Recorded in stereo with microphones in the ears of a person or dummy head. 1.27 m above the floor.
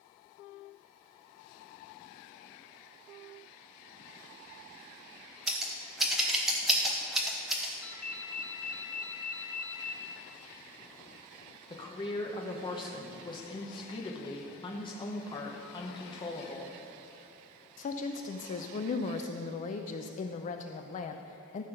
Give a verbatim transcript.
The career of the horseman was indisputably, on his own part, uncontrollable. Such instances were numerous in the Middle Ages in the renting of land,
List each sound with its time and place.
5.5 s scissors: 5° right (ahead or behind), 0.8 m
7.8 s a ringtone: 45° left (ahead or behind), 1.1 m
11.7 s a woman speaking: 20° left (ahead or behind), 1.2 m
17.8 s a woman speaking: 35° left (ahead or behind), 0.6 m